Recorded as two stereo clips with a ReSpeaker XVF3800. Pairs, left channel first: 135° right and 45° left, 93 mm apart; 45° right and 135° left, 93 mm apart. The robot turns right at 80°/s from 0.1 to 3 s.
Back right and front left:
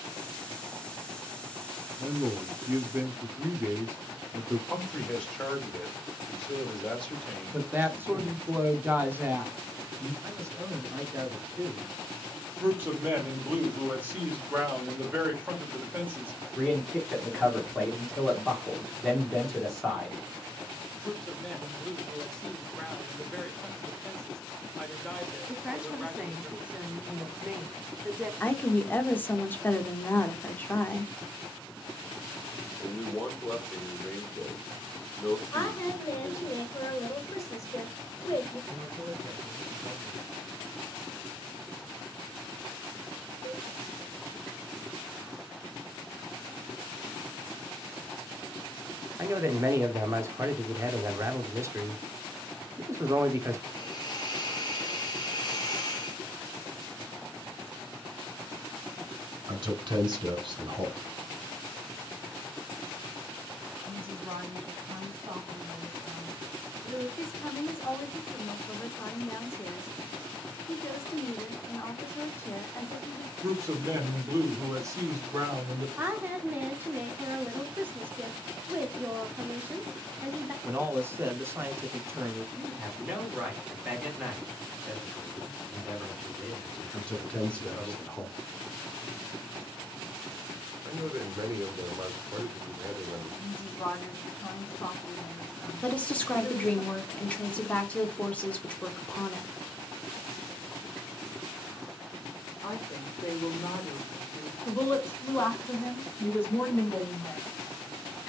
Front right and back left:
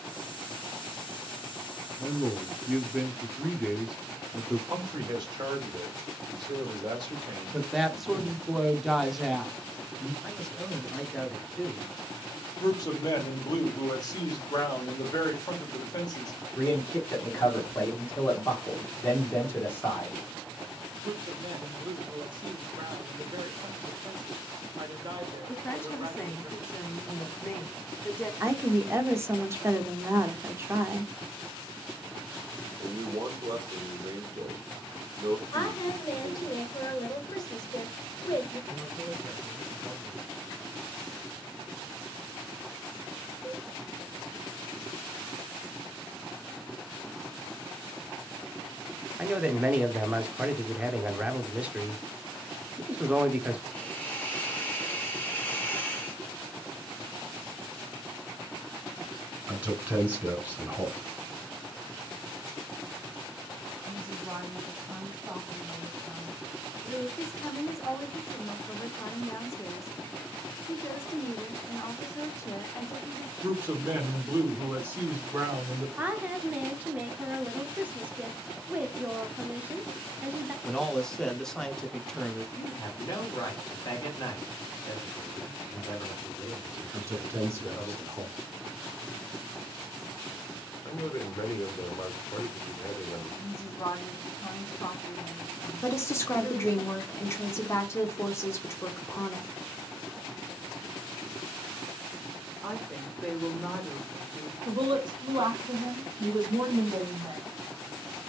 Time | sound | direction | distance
2.0 | a man speaking | 20° right | 0.7 m
4.7 | a man speaking | 150° left | 1.6 m
7.5 | a woman speaking | 50° left | 0.7 m
10.2 | a man speaking | 30° left | 0.9 m
12.6 | a man speaking | 20° right | 1.6 m
16.6 | a man speaking | 55° right | 1.3 m
21.0 | a man speaking | 145° left | 1.1 m
25.5 | a woman speaking | 20° right | 0.8 m
28.4 | a woman speaking | 175° left | 0.8 m
32.8 | a man speaking | 150° left | 1.5 m
35.5 | a woman speaking | 85° right | 1.5 m
38.7 | a man speaking | 60° left | 2.5 m
43.4 | a cowbell | 110° right | 1.5 m
49.2 | a man speaking | 70° left | 0.8 m
53.7 | a hiss | 110° right | 1.1 m
59.5 | a man speaking | 60° left | 2 m
63.9 | a woman speaking | 65° left | 2.5 m
67.2 | a woman speaking | 85° right | 1.0 m
73.4 | a man speaking | 80° left | 1.3 m
76.0 | a woman speaking | 85° left | 1.0 m
80.6 | a man speaking | 30° left | 0.7 m
82.6 | a man speaking | 25° right | 1.8 m
86.9 | a man speaking | 155° left | 0.9 m
90.8 | a man speaking | 5° right | 1.1 m
93.4 | a woman speaking | 80° right | 0.9 m
95.8 | a woman speaking | 75° right | 0.8 m
102.6 | a woman speaking | 130° right | 1.6 m
104.7 | a woman speaking | 160° left | 1.7 m